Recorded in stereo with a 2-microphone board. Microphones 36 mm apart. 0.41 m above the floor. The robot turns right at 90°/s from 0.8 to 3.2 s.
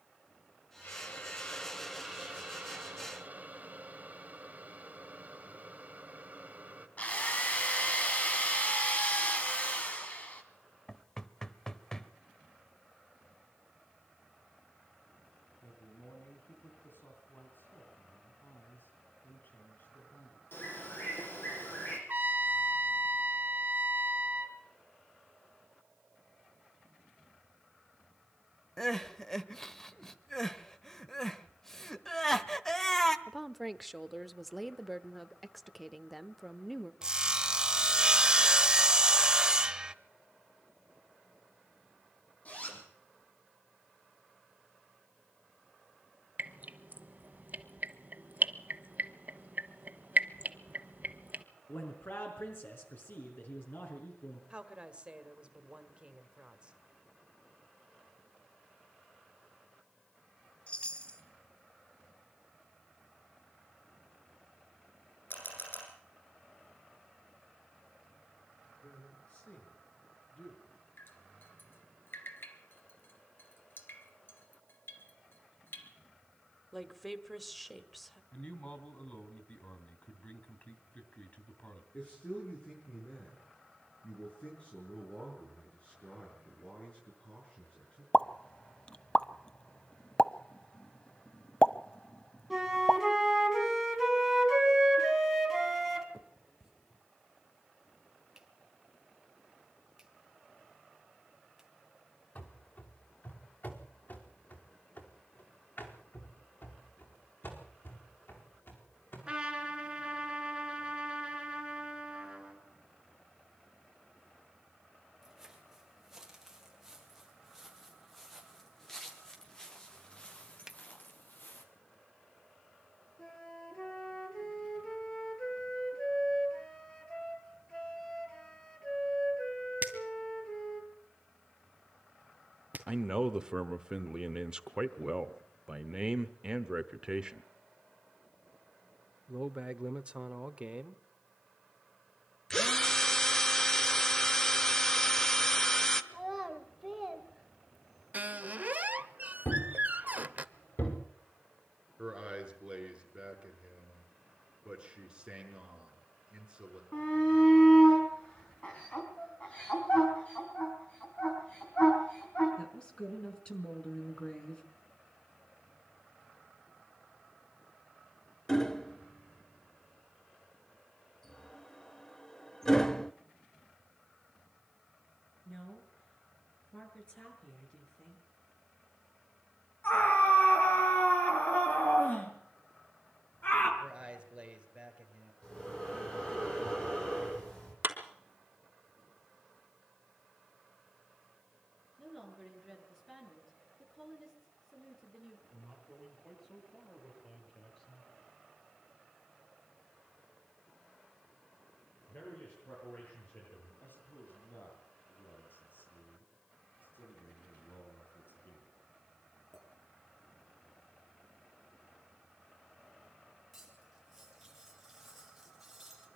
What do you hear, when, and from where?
0.8 s a hiss: 85° left, 2.5 m; by 6.9 s 60° right, 2.5 m
7.0 s a drill: 45° left (ahead or behind), 2.5 m
10.9 s knocking: 15° left (ahead or behind), 0.9 m
15.6 s a man speaking: 65° left (ahead or behind), 7.5 m
20.5 s a bird: 85° left, 6.5 m
22.1 s a trumpet: 60° right (ahead or behind), 1.9 m
28.8 s crying: 10° left (ahead or behind), 1.0 m
33.3 s a woman speaking: centre (ahead or behind), 0.8 m
37.0 s sawing: 25° right (ahead or behind), 0.8 m
42.5 s a zipper: 40° left (ahead or behind), 4.5 m
46.4 s dripping: 50° right (ahead or behind), 1.1 m
51.7 s a man speaking: 75° left (ahead or behind), 4 m
54.5 s a woman speaking: 30° right (ahead or behind), 1.9 m
60.7 s a chime: 35° left (ahead or behind), 3 m
65.3 s a camera shutter: 65° left (ahead or behind), 9 m
68.8 s a man speaking: 40° left (ahead or behind), 5.5 m
71.0 s dripping: 75° left (ahead or behind), 2 m
76.7 s a woman speaking: centre (ahead or behind), 1.7 m
78.3 s a man speaking: 40° left (ahead or behind), 3 m
81.9 s a man speaking: 30° left (ahead or behind), 6.5 m
88.1 s a pop: 30° left (ahead or behind), 0.6 m
92.5 s a flute: 5° right (ahead or behind), 3.5 m
96.1 s a finger snap: 15° right (ahead or behind), 2.5 m
102.3 s running footsteps: 50° left (ahead or behind), 2.5 m; by 109.2 s 75° left (ahead or behind), 7 m
109.3 s a trumpet: 20° right (ahead or behind), 5 m
115.2 s footsteps: 10° right (ahead or behind), 8.5 m; by 121.7 s 70° left (ahead or behind), 2.5 m
120.7 s a finger snap: 15° right (ahead or behind), 1.4 m
123.2 s a flute: 20° left (ahead or behind), 3 m
129.8 s a finger snap: 50° right (ahead or behind), 2.5 m
132.9 s a man speaking: 25° right (ahead or behind), 1.0 m
139.3 s a man speaking: 35° right (ahead or behind), 0.9 m
142.5 s a drill: 15° left (ahead or behind), 1.3 m
146.1 s a child speaking: 10° right (ahead or behind), 1.3 m
148.1 s a squeak: 50° right (ahead or behind), 0.8 m
149.4 s a thud: 70° left (ahead or behind), 6.5 m
152.0 s a man speaking: 25° right (ahead or behind), 5.5 m
156.9 s a shout: 35° left (ahead or behind), 4 m
162.6 s a woman speaking: 25° left (ahead or behind), 4.5 m
168.5 s hammering: 15° left (ahead or behind), 0.7 m
175.4 s a woman speaking: 25° left (ahead or behind), 6 m
179.8 s a scream: 55° left (ahead or behind), 5 m
183.8 s a man speaking: 30° right (ahead or behind), 5.5 m
185.4 s breathing: 30° left (ahead or behind), 8 m
187.8 s a clap: 60° right (ahead or behind), 4 m
192.0 s a woman speaking: 5° left (ahead or behind), 6.5 m
195.5 s a man speaking: 15° left (ahead or behind), 9 m
202.1 s a man speaking: 55° left (ahead or behind), 8.5 m
203.8 s a man speaking: 65° left (ahead or behind), 8 m
209.5 s a clink: 10° left (ahead or behind), 7 m
213.5 s cutlery clinking: centre (ahead or behind), 6.5 m